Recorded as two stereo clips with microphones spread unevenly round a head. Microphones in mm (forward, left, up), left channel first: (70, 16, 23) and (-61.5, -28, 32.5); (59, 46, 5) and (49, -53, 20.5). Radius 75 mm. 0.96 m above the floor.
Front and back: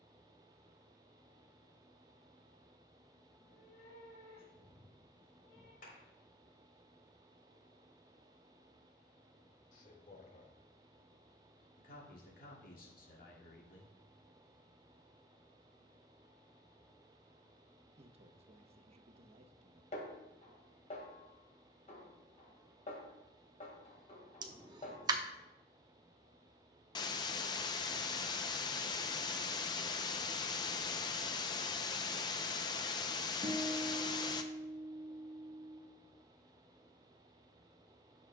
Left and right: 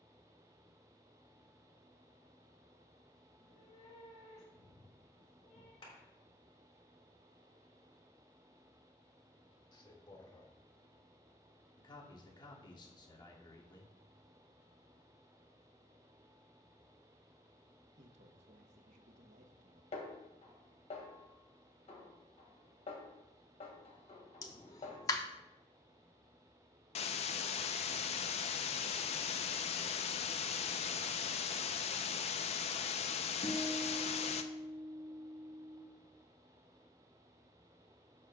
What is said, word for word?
Copies the copies, said I hurriedly.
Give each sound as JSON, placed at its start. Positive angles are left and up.
{"t": 3.3, "sound": "a cat meowing", "azimuth_deg": 65, "distance_m": 3.0}
{"t": 5.8, "sound": "a clap", "azimuth_deg": 50, "distance_m": 3.5}
{"t": 9.7, "sound": "a man speaking", "azimuth_deg": 50, "distance_m": 1.9}
{"t": 11.8, "sound": "a man speaking", "azimuth_deg": 40, "distance_m": 2.5}
{"t": 18.0, "sound": "a man speaking", "azimuth_deg": -115, "distance_m": 0.9}
{"t": 19.9, "sound": "a snare drum", "azimuth_deg": 65, "distance_m": 1.9}
{"t": 24.4, "sound": "a pop", "azimuth_deg": 150, "distance_m": 0.5}
{"t": 26.9, "sound": "a hiss", "azimuth_deg": 80, "distance_m": 0.6}
{"t": 33.4, "sound": "a guitar", "azimuth_deg": 125, "distance_m": 1.9}